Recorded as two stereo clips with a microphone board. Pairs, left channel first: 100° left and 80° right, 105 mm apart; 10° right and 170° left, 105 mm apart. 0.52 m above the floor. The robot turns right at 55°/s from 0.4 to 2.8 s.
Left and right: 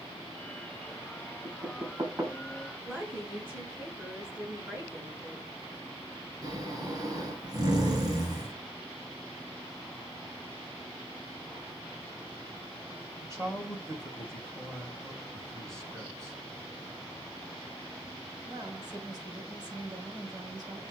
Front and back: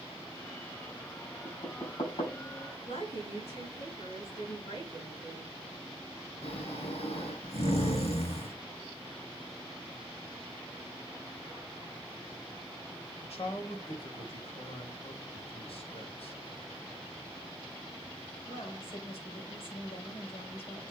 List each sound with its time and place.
1.4 s knocking: 60° right, 5 m; by 2.3 s 10° right, 5 m
2.9 s a woman speaking: 5° right, 5 m
6.4 s snoring: 25° right, 2.5 m
13.2 s a man speaking: 20° right, 3.5 m
18.5 s a woman speaking: 30° right, 3 m